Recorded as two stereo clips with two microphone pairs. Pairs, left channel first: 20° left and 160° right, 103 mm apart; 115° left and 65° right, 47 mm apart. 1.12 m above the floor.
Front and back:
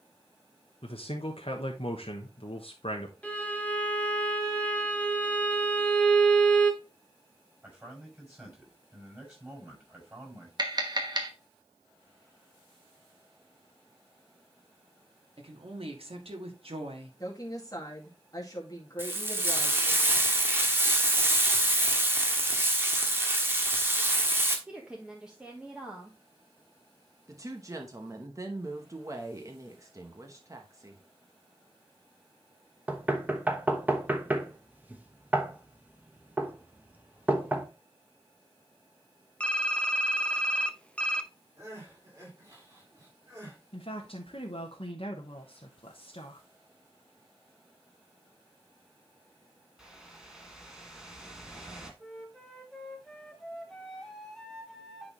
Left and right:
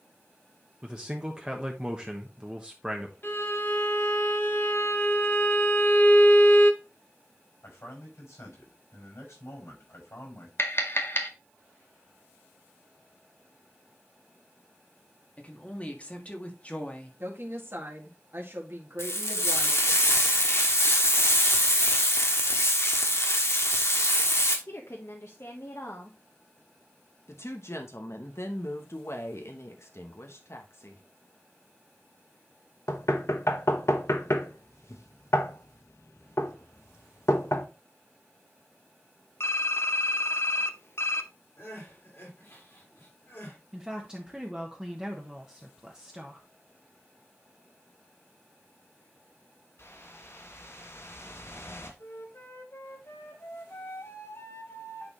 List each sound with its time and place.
0.8 s a man speaking: 5° left, 1.0 m
3.2 s a violin: 90° left, 1.0 m
7.6 s a man speaking: 130° left, 6.5 m
10.6 s tapping: 150° left, 1.0 m
15.4 s a woman speaking: 175° left, 1.7 m
17.2 s a woman speaking: 30° right, 2 m
19.0 s frying: 130° left, 1.2 m
24.7 s a woman speaking: 115° left, 1.2 m
27.3 s a woman speaking: 140° left, 0.9 m
32.9 s knocking: 125° left, 1.0 m
39.4 s typing on a keyboard: 95° left, 0.6 m
41.6 s crying: 145° left, 4 m
43.7 s a woman speaking: 5° left, 1.1 m
49.8 s a whoosh: 115° left, 1.9 m
52.0 s a flute: 105° left, 1.2 m